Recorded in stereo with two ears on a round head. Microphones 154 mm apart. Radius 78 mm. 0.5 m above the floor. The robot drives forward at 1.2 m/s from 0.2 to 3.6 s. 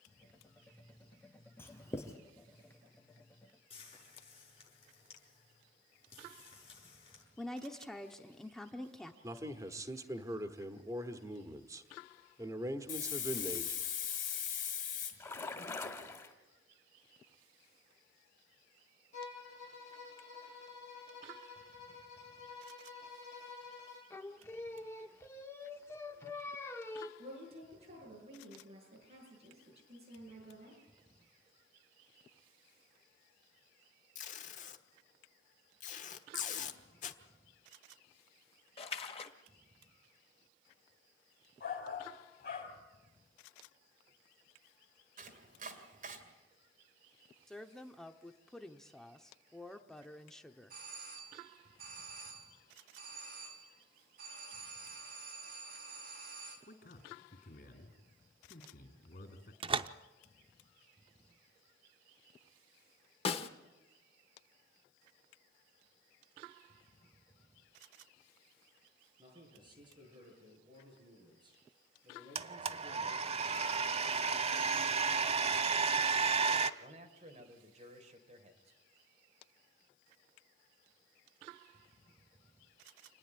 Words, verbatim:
When I discharged an incompetent captain, nothing has since been heard of him or his movements, and arrangements have been made. Serve them up with pudding sauce or butter and sugar. Wake up, you command. Thinking, what are the things? Nothing has since been heard of him or his movements. The arrangements have been made. Another, the jurors shook their heads.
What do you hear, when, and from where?
1.6 s writing: 10° left (ahead or behind), 2.5 m; by 2.2 s 15° left (ahead or behind), 1.9 m
3.7 s frying: 35° left (ahead or behind), 7.5 m
7.4 s a woman speaking: 5° left (ahead or behind), 0.9 m
9.2 s a man speaking: 20° right (ahead or behind), 1.2 m
12.9 s a hiss: 50° left (ahead or behind), 5.5 m
15.2 s a splash: 15° left (ahead or behind), 1.8 m
19.1 s a violin: 45° left (ahead or behind), 5 m
24.1 s singing: 15° left (ahead or behind), 1.0 m
27.2 s a woman speaking: 40° right (ahead or behind), 8.5 m
34.1 s tape being pulled: 45° left (ahead or behind), 1.3 m
38.8 s a splash: 35° left (ahead or behind), 1.1 m
41.6 s a shout: 60° left (ahead or behind), 3.5 m
45.2 s chopping: 50° right (ahead or behind), 2.5 m
47.5 s a woman speaking: 5° left (ahead or behind), 1.0 m
50.7 s a doorbell: 60° right (ahead or behind), 4.5 m
56.7 s a man speaking: 50° left (ahead or behind), 3 m
59.6 s a door slam: 30° right (ahead or behind), 0.6 m
63.2 s a snare drum: 35° left (ahead or behind), 1.0 m
69.2 s a man speaking: 30° right (ahead or behind), 9.5 m
72.3 s a blender: 35° right (ahead or behind), 0.7 m
76.8 s a man speaking: 40° right (ahead or behind), 2.5 m